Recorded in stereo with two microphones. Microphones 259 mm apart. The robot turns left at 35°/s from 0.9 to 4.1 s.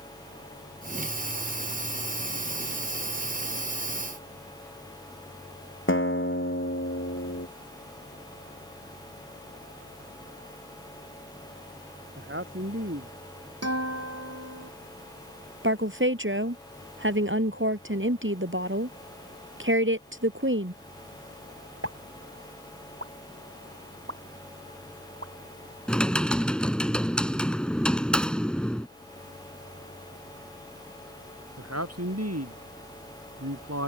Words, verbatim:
Indeed. Barkilphedro, having uncorked and emptied the bottle, carried it to the queen. Perhaps indeed, replied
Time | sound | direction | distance
5.9 | a guitar | 50° left (ahead or behind) | ?
12.2 | a man speaking | 50° right (ahead or behind) | ?
13.6 | a guitar | 70° right (ahead or behind) | ?
15.6 | a woman speaking | 50° right (ahead or behind) | ?
21.8 | a pop | 60° right (ahead or behind) | ?
25.9 | typing on a keyboard | 5° left (ahead or behind) | ?
31.6 | a man speaking | 70° right (ahead or behind) | ?